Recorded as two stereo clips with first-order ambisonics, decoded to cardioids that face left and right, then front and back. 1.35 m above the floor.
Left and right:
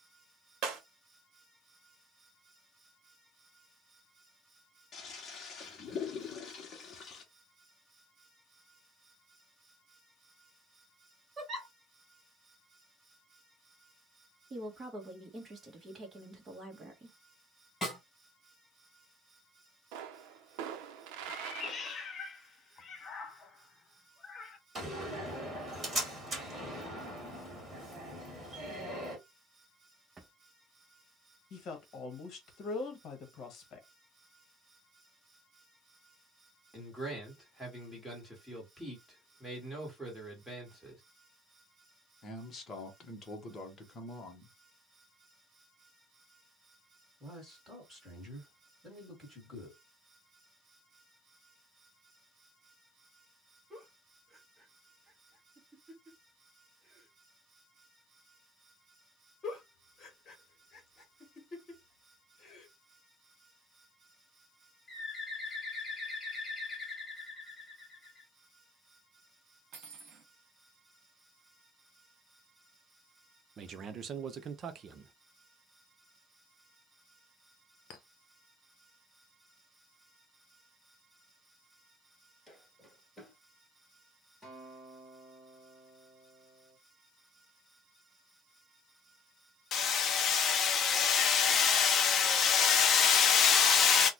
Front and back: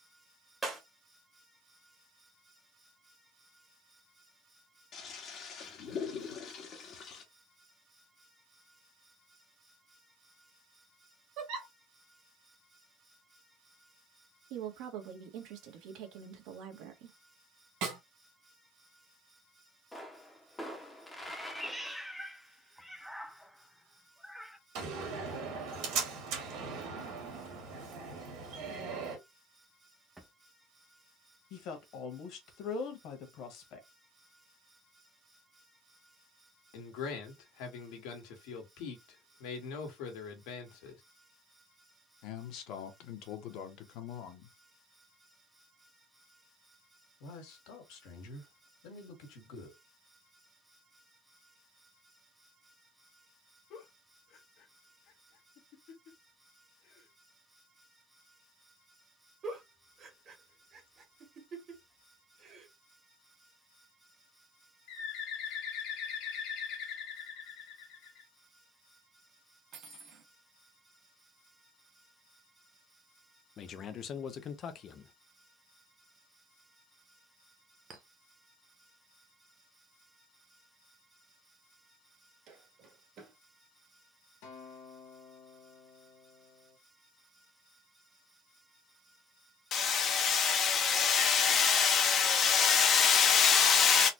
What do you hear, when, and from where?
0.6 s breaking glass: 110° right, 1.1 m
4.9 s a toilet flushing: 40° left, 1.0 m
11.4 s a giggle: 170° right, 1.7 m
14.5 s a woman speaking: 160° right, 1.2 m
17.8 s a snare drum: 165° left, 2 m
19.9 s a pop: 85° right, 0.7 m
21.3 s a cat meowing: 95° left, 0.6 m
24.8 s a door slam: 160° right, 1.8 m
30.2 s a drawer: 115° right, 0.6 m
31.5 s a woman speaking: 35° left, 1.4 m
36.7 s a man speaking: straight ahead, 1.6 m
42.2 s a man speaking: 25° left, 1.1 m
47.2 s a man speaking: 5° right, 1.8 m
53.7 s a giggle: 10° right, 1.0 m
59.4 s a giggle: 140° left, 1.1 m
64.9 s a bird: 15° left, 1.4 m
69.7 s cutlery clinking: 130° right, 1.6 m
73.6 s a man speaking: 45° right, 0.5 m
77.9 s a clink: 125° left, 0.8 m
82.5 s footsteps: 170° left, 1.7 m
84.4 s a guitar: straight ahead, 1.7 m
89.7 s hammering: 45° left, 0.6 m